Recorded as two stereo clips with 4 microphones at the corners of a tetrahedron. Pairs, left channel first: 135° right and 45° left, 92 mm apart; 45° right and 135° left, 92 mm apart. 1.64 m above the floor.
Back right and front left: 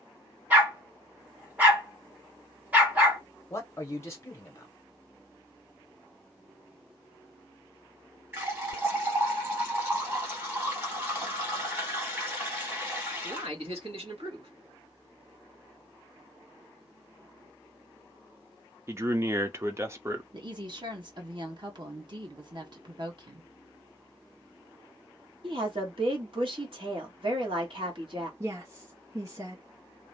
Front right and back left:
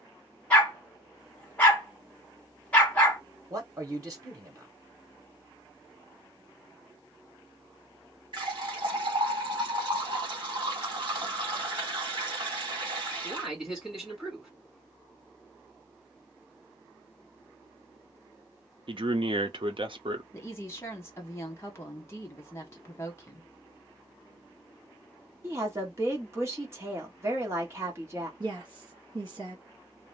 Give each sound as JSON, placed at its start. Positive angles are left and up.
{"t": 0.5, "sound": "a dog barking", "azimuth_deg": 5, "distance_m": 1.1}
{"t": 3.5, "sound": "a man speaking", "azimuth_deg": 175, "distance_m": 0.8}
{"t": 8.3, "sound": "a running tap", "azimuth_deg": 105, "distance_m": 1.4}
{"t": 13.2, "sound": "a man speaking", "azimuth_deg": 50, "distance_m": 1.9}
{"t": 18.9, "sound": "a man speaking", "azimuth_deg": 105, "distance_m": 0.6}
{"t": 20.3, "sound": "a woman speaking", "azimuth_deg": 15, "distance_m": 1.1}
{"t": 25.4, "sound": "a woman speaking", "azimuth_deg": 75, "distance_m": 1.2}
{"t": 28.4, "sound": "a woman speaking", "azimuth_deg": 100, "distance_m": 1.9}